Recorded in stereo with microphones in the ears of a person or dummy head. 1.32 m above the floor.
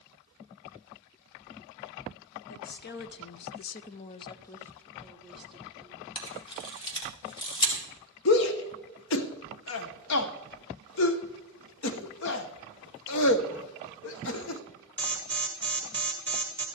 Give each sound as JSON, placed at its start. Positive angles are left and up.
{"t": 2.5, "sound": "a woman speaking", "side_deg": 45, "distance_m": 0.9}
{"t": 6.2, "sound": "a camera shutter", "side_deg": 25, "distance_m": 2.5}
{"t": 8.2, "sound": "a shout", "side_deg": 65, "distance_m": 1.0}
{"t": 15.0, "sound": "an alarm", "side_deg": 10, "distance_m": 1.3}